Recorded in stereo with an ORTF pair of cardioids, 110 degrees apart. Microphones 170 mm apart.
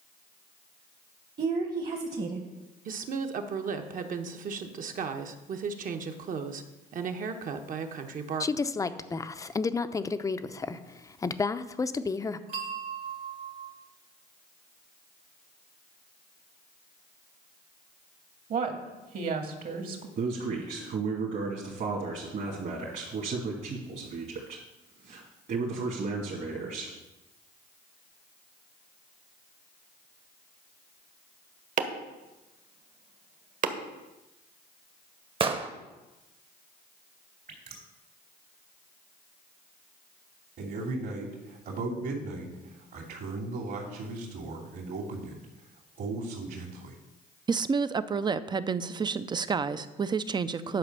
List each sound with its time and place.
1.4 s a woman speaking: 40° right, 1.4 m
2.9 s a woman speaking: 50° right, 1.3 m
8.4 s a woman speaking: 20° left, 0.6 m
12.5 s a bell: 55° right, 2 m
18.5 s a woman speaking: 55° right, 2 m
20.2 s a man speaking: 55° right, 2.5 m
31.8 s chopping: 50° right, 1.6 m
35.4 s an explosion: 30° right, 1.2 m
37.5 s dripping: 70° right, 3 m
40.6 s a man speaking: 65° right, 3 m
47.5 s a woman speaking: 25° right, 0.5 m